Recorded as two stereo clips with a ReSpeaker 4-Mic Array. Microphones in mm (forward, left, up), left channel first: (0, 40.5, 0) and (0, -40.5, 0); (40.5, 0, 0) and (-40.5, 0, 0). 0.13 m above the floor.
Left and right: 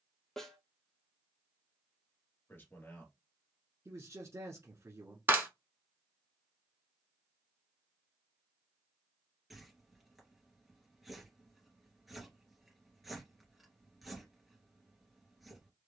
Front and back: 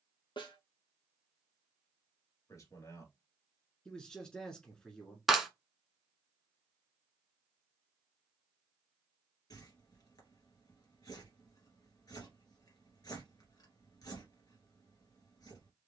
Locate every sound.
0.4 s a snare drum: 5° left, 1.8 m
2.5 s a man speaking: 35° left, 2.5 m
3.9 s a man speaking: 75° right, 1.3 m
5.3 s a clap: 100° right, 1.0 m
9.5 s a whoosh: straight ahead, 1.9 m